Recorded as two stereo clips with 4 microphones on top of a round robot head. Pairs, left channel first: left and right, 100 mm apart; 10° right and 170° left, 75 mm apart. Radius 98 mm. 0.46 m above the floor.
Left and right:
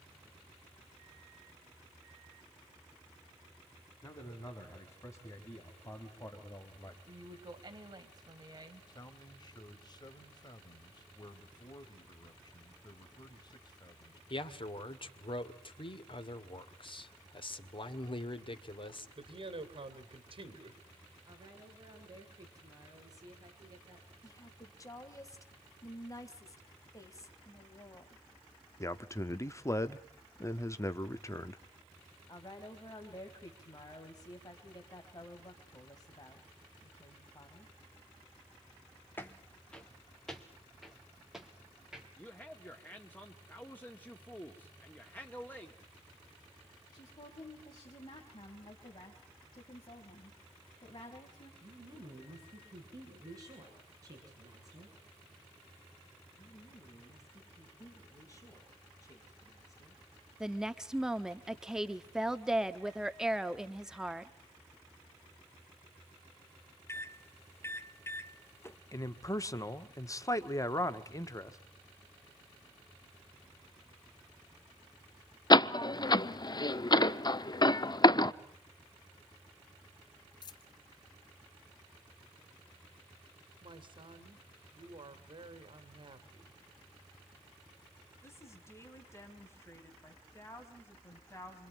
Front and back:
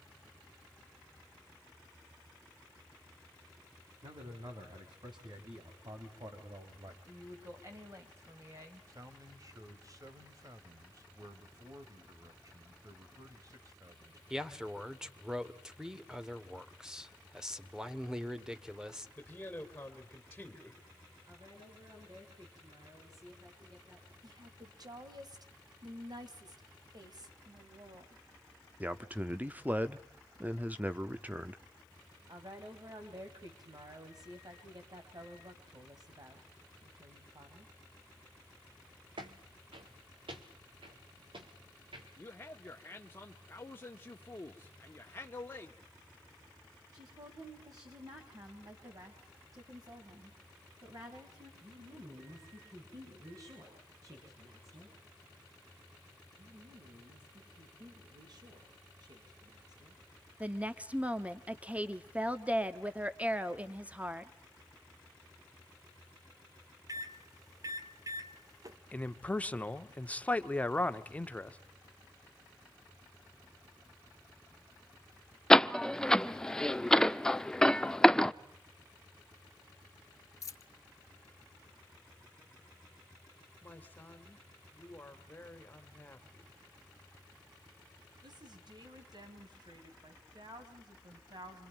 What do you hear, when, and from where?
4.0 s a man speaking: 150° left, 5 m
7.1 s a woman speaking: 135° right, 4 m
8.9 s a man speaking: 135° left, 3 m
14.3 s a man speaking: 90° left, 2 m
19.2 s a man speaking: 85° right, 2.5 m
21.2 s a woman speaking: 145° right, 7.5 m
24.2 s a woman speaking: 145° left, 3 m
28.8 s a man speaking: 120° left, 1.0 m
32.3 s a woman speaking: 140° left, 3 m
39.2 s footsteps: 160° left, 2.0 m; by 42.1 s 175° right, 4.5 m
42.2 s a man speaking: 30° left, 1.6 m
46.9 s a woman speaking: 135° left, 4 m
51.6 s a woman speaking: 145° right, 7.5 m
56.3 s a woman speaking: 145° left, 10 m
60.4 s a woman speaking: 165° right, 1.2 m
66.9 s a microwave: 150° left, 1.5 m
68.9 s a man speaking: 55° left, 1.5 m
75.5 s a door slam: 70° left, 0.7 m
80.4 s a dropped coin: 35° left, 1.2 m
83.6 s a woman speaking: 75° right, 2 m
88.2 s a woman speaking: 150° left, 5 m